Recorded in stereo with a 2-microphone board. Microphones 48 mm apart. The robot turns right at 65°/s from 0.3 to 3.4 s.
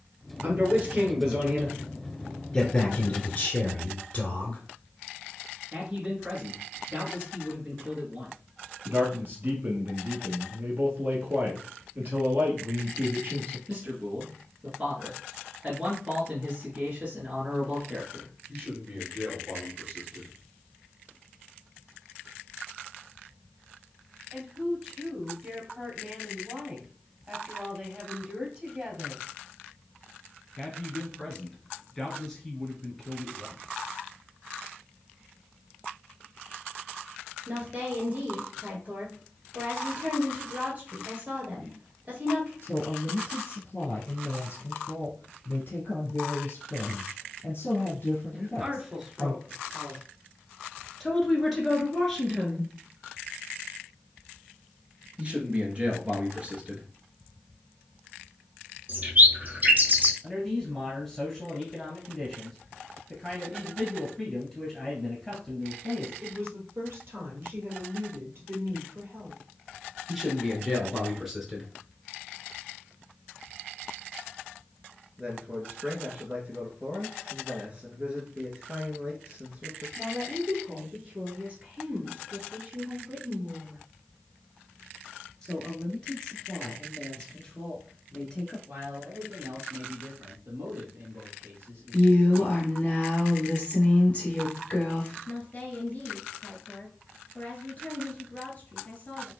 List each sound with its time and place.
0.4 s a man speaking: 65° right, 1.6 m; by 1.8 s 25° left, 1.6 m
2.5 s a man speaking: 20° left (ahead or behind), 1.2 m; by 4.6 s 25° left (ahead or behind), 1.2 m
5.7 s a man speaking: 20° right (ahead or behind), 1.8 m
8.8 s a man speaking: 45° right (ahead or behind), 1.7 m
13.7 s a man speaking: 20° right (ahead or behind), 1.8 m
18.5 s a man speaking: 40° right (ahead or behind), 2.5 m
24.3 s a woman speaking: 20° right (ahead or behind), 2 m
30.6 s a man speaking: 5° left (ahead or behind), 1.8 m
37.5 s a woman speaking: 35° right (ahead or behind), 2 m
42.6 s a woman speaking: 45° left (ahead or behind), 1.5 m
48.3 s a man speaking: 10° right (ahead or behind), 1.2 m
51.0 s a woman speaking: centre (ahead or behind), 1.6 m
55.2 s a man speaking: 25° right (ahead or behind), 1.4 m
58.9 s a bird: 35° right (ahead or behind), 0.9 m
60.2 s a man speaking: 5° left (ahead or behind), 1.4 m
66.2 s a woman speaking: 55° right (ahead or behind), 2 m
70.1 s a man speaking: 5° right (ahead or behind), 1.6 m
75.2 s a man speaking: 25° right (ahead or behind), 1.3 m
80.0 s a woman speaking: 30° right (ahead or behind), 1.8 m
85.4 s a woman speaking: 15° left (ahead or behind), 1.3 m
88.7 s a man speaking: 45° right (ahead or behind), 2.5 m
91.9 s a woman speaking: 25° left (ahead or behind), 1.4 m
95.3 s a woman speaking: 35° left (ahead or behind), 1.6 m